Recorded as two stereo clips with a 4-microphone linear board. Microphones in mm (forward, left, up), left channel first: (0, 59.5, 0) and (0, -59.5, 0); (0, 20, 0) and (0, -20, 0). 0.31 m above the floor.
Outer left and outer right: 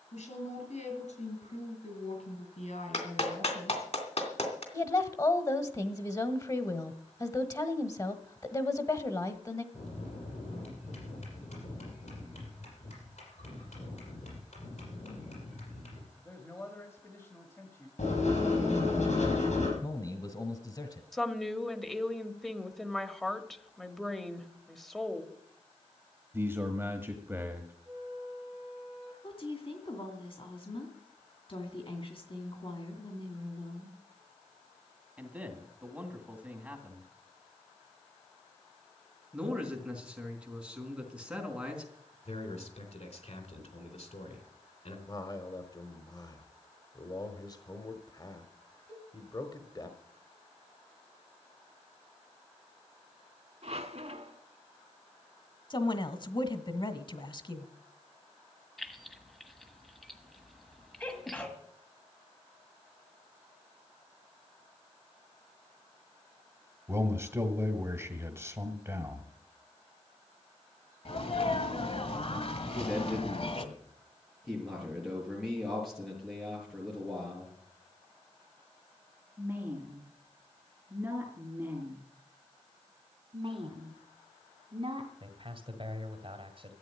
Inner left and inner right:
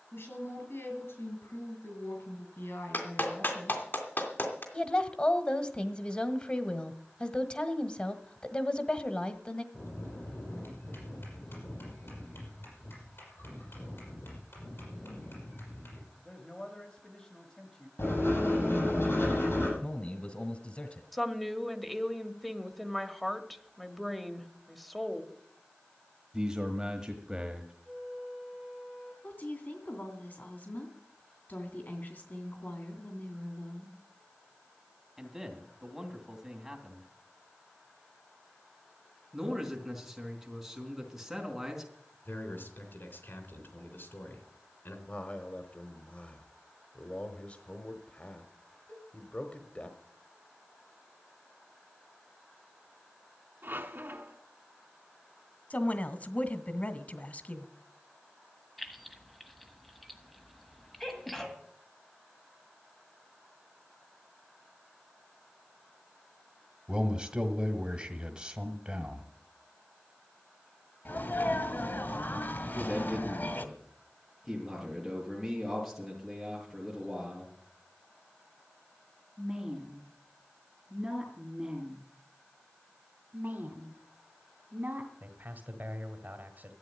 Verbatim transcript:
We shall not be able to improve the working of the eye very often. He had left all those things of his own free will, as though telling himself that there was a better life than they... There's no other expedition will tempt you. Colony was almost deserted. Some new and alien thing within my heart, my brain, my soul. These are magic bags. What do you think of all this, Ozma? Dorothy anxiously inquired when they were alone. And then, the wonderful thing happened. Nor is it necessary to assume that the satellites... Very respected ex-captain told me the story. And mile after mile, along his homeward path, he broke it down. Someone else would have been ready to ask you. Wilma still lay where she had sunk down. He then didn't know. He muttered over me obstinately after a little while. Man, not men. Man, not... They passed the barrier without accident.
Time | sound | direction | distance
0.1 | a woman speaking | 80° left | 6.5 m
2.9 | a clap | 60° left (ahead or behind) | 3 m
4.7 | a woman speaking | 30° left (ahead or behind) | 1.2 m
9.7 | a bell | 75° left (ahead or behind) | 5.5 m
16.2 | a man speaking | 20° left (ahead or behind) | 1.8 m
18.0 | writing | 85° left | 7 m
19.8 | a man speaking | 35° left (ahead or behind) | 1.2 m
21.1 | a woman speaking | 5° left (ahead or behind) | 1.3 m
26.3 | a man speaking | 20° right (ahead or behind) | 1.2 m
27.9 | a flute | 10° right (ahead or behind) | 7 m
29.2 | a woman speaking | 50° left (ahead or behind) | 3 m
35.2 | a man speaking | 10° right (ahead or behind) | 3 m
39.3 | a man speaking | 10° right (ahead or behind) | 4 m
42.2 | a man speaking | 65° left (ahead or behind) | 3.5 m
45.1 | a man speaking | 35° left (ahead or behind) | 1.3 m
48.9 | a cowbell | 45° left (ahead or behind) | 5 m
53.6 | a squeak | 65° right (ahead or behind) | 1.2 m
55.7 | a woman speaking | 40° left (ahead or behind) | 1.3 m
58.8 | keys jangling | centre (ahead or behind) | 1.3 m
61.0 | a sneeze | 15° left (ahead or behind) | 1.8 m
66.9 | a man speaking | 20° right (ahead or behind) | 1.4 m
71.0 | a sneeze | 60° left (ahead or behind) | 2 m
72.7 | a man speaking | centre (ahead or behind) | 6 m
79.4 | a woman speaking | 15° right (ahead or behind) | 5 m
83.3 | a woman speaking | 50° right (ahead or behind) | 2 m
85.2 | a man speaking | 50° right (ahead or behind) | 2 m